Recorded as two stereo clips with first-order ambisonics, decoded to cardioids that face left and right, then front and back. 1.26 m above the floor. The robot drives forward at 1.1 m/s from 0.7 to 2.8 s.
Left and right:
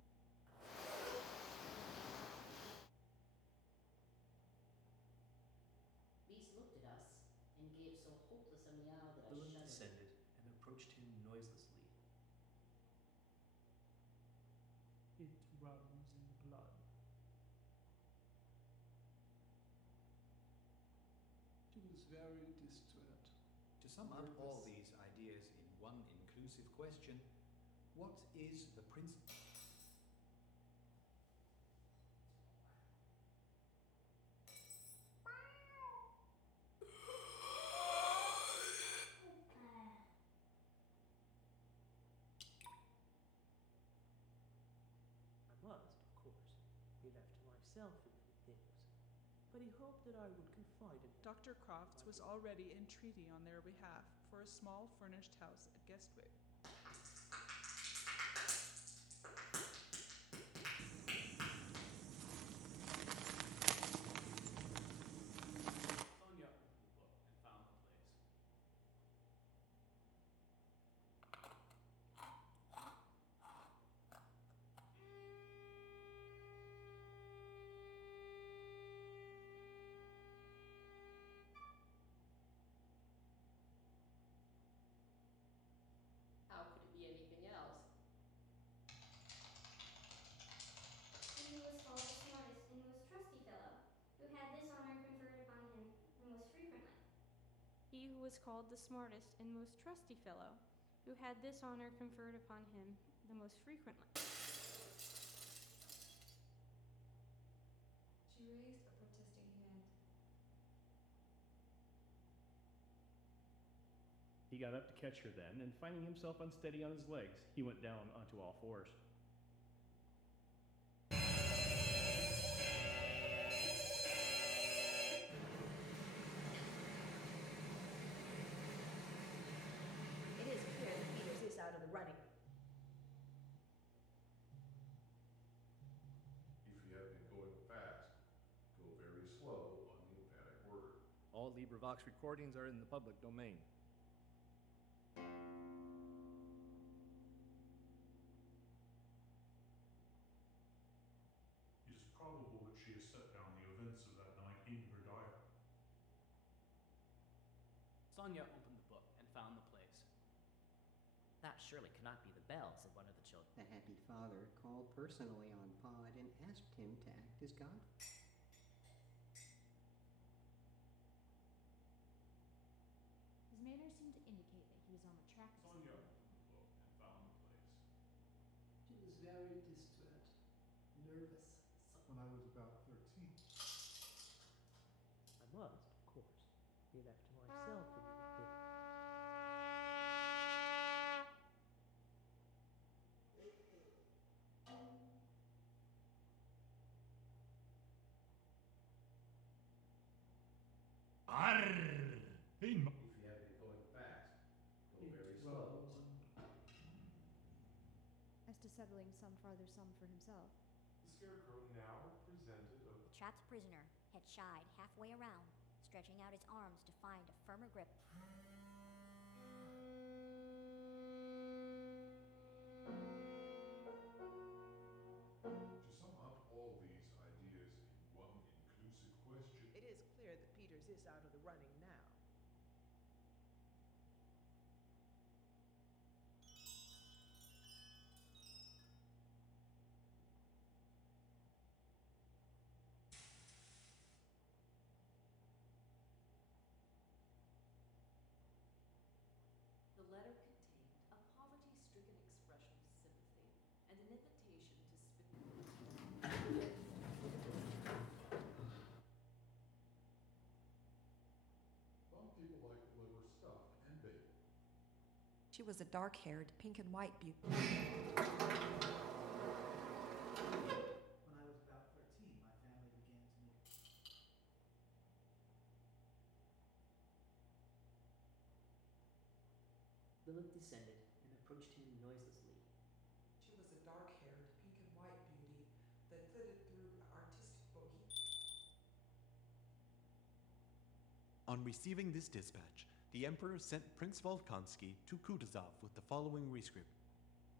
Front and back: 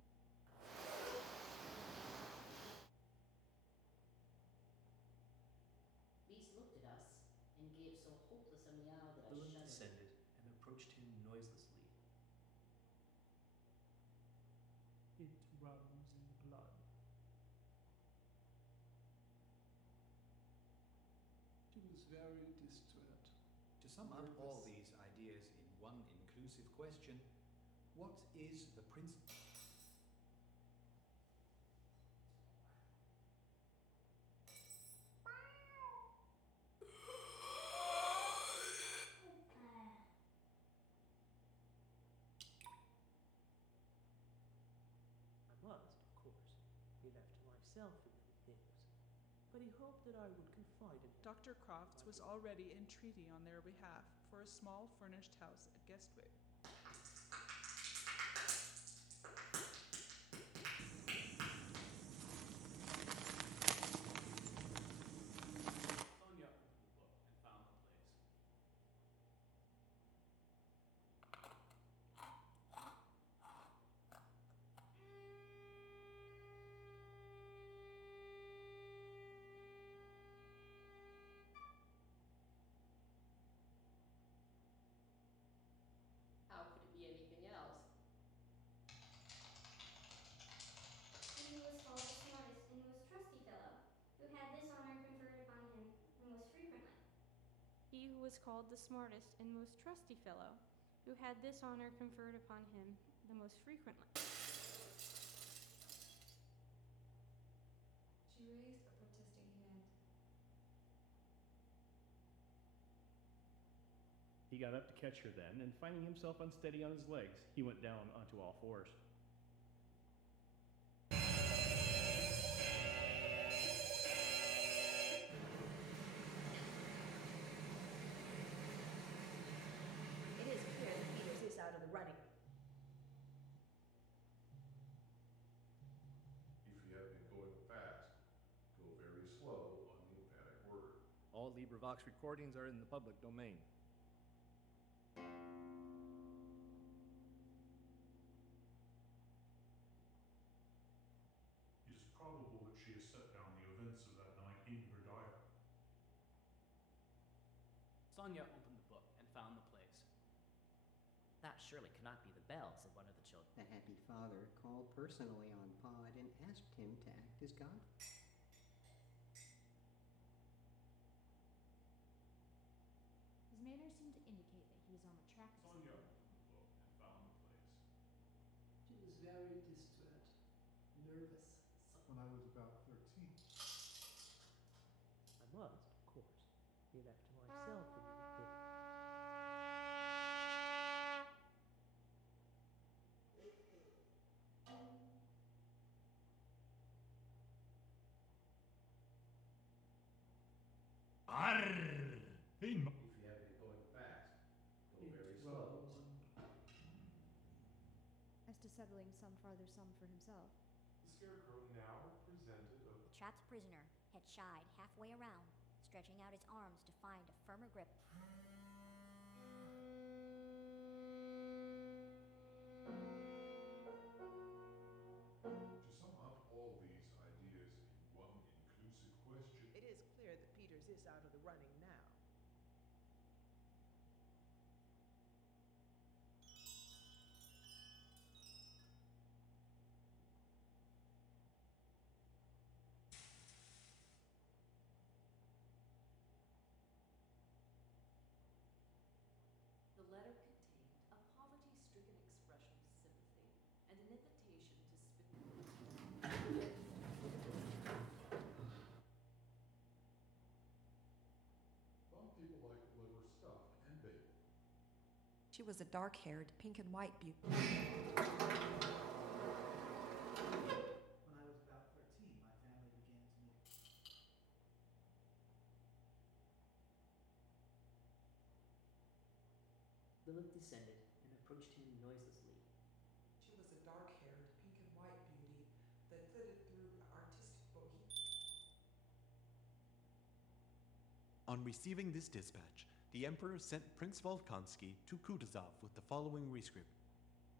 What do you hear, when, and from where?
0.5 s a zipper: 175° left, 6.5 m
6.3 s a woman speaking: 55° left, 4 m
9.3 s a man speaking: 140° right, 2.5 m
15.2 s a woman speaking: 160° right, 1.2 m
21.7 s a woman speaking: 165° right, 2.0 m
23.8 s a man speaking: 115° left, 1.8 m
29.3 s cutlery clinking: 120° left, 3.5 m
35.2 s a cat meowing: 155° left, 1.7 m
36.8 s breathing: 80° left, 1.4 m
39.2 s a child speaking: 85° left, 6 m
42.4 s dripping: 145° left, 1.2 m
45.5 s a woman speaking: 160° right, 1.6 m
51.2 s a woman speaking: 55° left, 0.8 m
56.6 s a crack: 165° left, 8.5 m
60.8 s crumpling: 135° right, 0.7 m
66.1 s a man speaking: 155° left, 4 m
71.2 s chewing: 55° left, 1.1 m
74.9 s a violin: 90° left, 1.7 m
81.5 s a flute: 25° left, 3.5 m
86.5 s a woman speaking: 80° left, 3.5 m
88.9 s typing on a keyboard: 75° left, 3.5 m
91.4 s a woman speaking: 175° right, 7 m
97.9 s a woman speaking: 175° left, 0.7 m
104.2 s breaking glass: 175° right, 1.4 m
108.3 s a woman speaking: 135° left, 6.5 m
114.5 s a man speaking: straight behind, 0.6 m
121.1 s an alarm: 170° left, 1.9 m
125.3 s boiling: 155° left, 9.5 m
130.4 s a woman speaking: 160° left, 1.7 m
132.2 s a phone buzzing: 140° right, 0.7 m
136.7 s a man speaking: 155° left, 6.5 m
141.3 s a man speaking: 125° right, 0.5 m
145.2 s a guitar: 80° left, 2.5 m
151.8 s a man speaking: 125° left, 6 m
158.1 s a man speaking: 65° left, 1.4 m
161.4 s a man speaking: 75° left, 1.0 m
163.6 s a man speaking: 15° right, 1.3 m
168.0 s cutlery clinking: 145° left, 9 m
173.5 s a woman speaking: 70° left, 0.8 m
175.6 s a man speaking: 50° left, 4.5 m
178.9 s a woman speaking: 150° left, 9.5 m
182.1 s a man speaking: 10° left, 2 m
183.4 s a pop: 120° left, 7 m
185.4 s a woman speaking: 135° left, 0.7 m
187.5 s a trumpet: 115° left, 0.7 m
193.3 s a blender: 110° left, 6.5 m
194.7 s a snare drum: 160° left, 9.5 m
201.3 s singing: 70° right, 0.7 m
203.0 s a man speaking: 145° left, 7 m
205.0 s a woman speaking: 115° left, 2.5 m
206.4 s a drawer: 135° left, 8 m
208.5 s a woman speaking: 70° left, 0.5 m
211.0 s a man speaking: 170° left, 4.5 m
213.1 s a woman speaking: 95° left, 0.6 m
218.0 s a phone buzzing: 160° left, 9.5 m
219.3 s a violin: 60° left, 4 m
222.8 s a piano: 125° left, 5.5 m
225.8 s a man speaking: 165° left, 7.5 m
229.7 s a woman speaking: 175° right, 0.9 m
236.4 s a chime: 165° right, 2.5 m
243.1 s frying: 15° left, 3 m
250.0 s a woman speaking: 135° left, 3 m
255.3 s a sliding door: 130° left, 0.6 m
262.1 s a man speaking: 75° left, 4.5 m
265.5 s a woman speaking: 120° right, 0.6 m
267.4 s a sliding door: 150° right, 1.3 m
271.2 s a man speaking: 165° left, 9.5 m
273.6 s keys jangling: 60° left, 8 m
280.2 s a man speaking: 30° right, 1.5 m
283.4 s a woman speaking: 170° left, 4 m
288.1 s a bell: 140° left, 0.9 m
291.5 s a man speaking: 60° left, 0.6 m